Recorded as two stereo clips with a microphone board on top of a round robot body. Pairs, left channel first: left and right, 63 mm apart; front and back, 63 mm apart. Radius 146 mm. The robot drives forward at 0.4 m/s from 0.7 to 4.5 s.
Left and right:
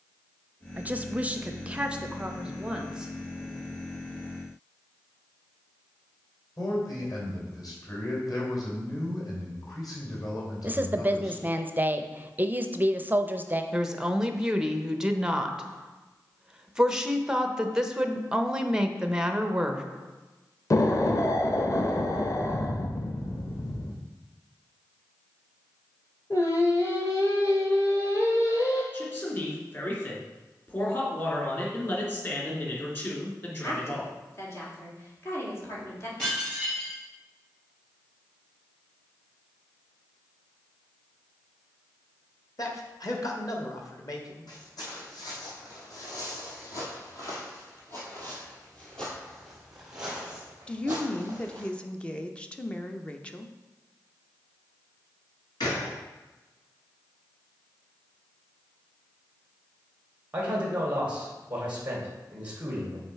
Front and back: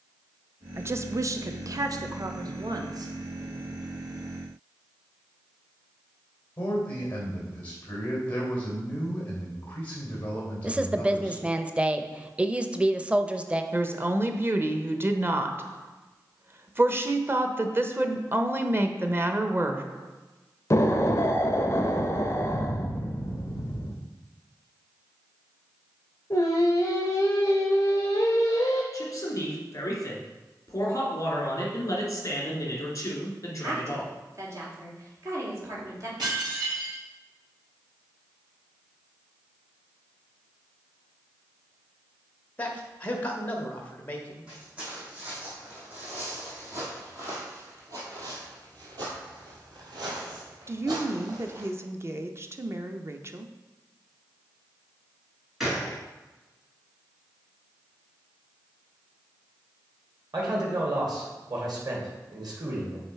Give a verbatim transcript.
I just wish he could catch the croppers once. Toward the end of this period, there was a new and increasing development This in is the another businessman's story. day. It used to be the soldier's day. There was only Beauty who did not, for she thought that this would only make the matter worse. Chip some beef very thin, pour hot water on it, and let it stand a minute or two, then drain it Active, off. said Jasper, guiding his partner Dexter. Do you mean that he is engaged to marry Rachel? I can't ignore loss, what I spent in the school even.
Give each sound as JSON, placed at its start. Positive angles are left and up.
{"t": 0.8, "sound": "a woman speaking", "azimuth_deg": -145, "distance_m": 0.7}
{"t": 6.6, "sound": "a man speaking", "azimuth_deg": 65, "distance_m": 3.0}
{"t": 10.6, "sound": "a woman speaking", "azimuth_deg": -120, "distance_m": 0.7}
{"t": 13.7, "sound": "a woman speaking", "azimuth_deg": -165, "distance_m": 1.0}
{"t": 20.7, "sound": "an explosion", "azimuth_deg": 50, "distance_m": 0.8}
{"t": 26.3, "sound": "singing", "azimuth_deg": 45, "distance_m": 0.6}
{"t": 28.9, "sound": "a man speaking", "azimuth_deg": 40, "distance_m": 3.0}
{"t": 33.6, "sound": "a woman speaking", "azimuth_deg": 135, "distance_m": 2.5}
{"t": 36.2, "sound": "dishes clattering", "azimuth_deg": 170, "distance_m": 3.5}
{"t": 42.6, "sound": "a man speaking", "azimuth_deg": 65, "distance_m": 1.7}
{"t": 44.5, "sound": "footsteps", "azimuth_deg": 110, "distance_m": 3.0}
{"t": 50.7, "sound": "a woman speaking", "azimuth_deg": 155, "distance_m": 0.9}
{"t": 55.6, "sound": "a gunshot", "azimuth_deg": 95, "distance_m": 2.0}
{"t": 60.3, "sound": "a man speaking", "azimuth_deg": -165, "distance_m": 2.5}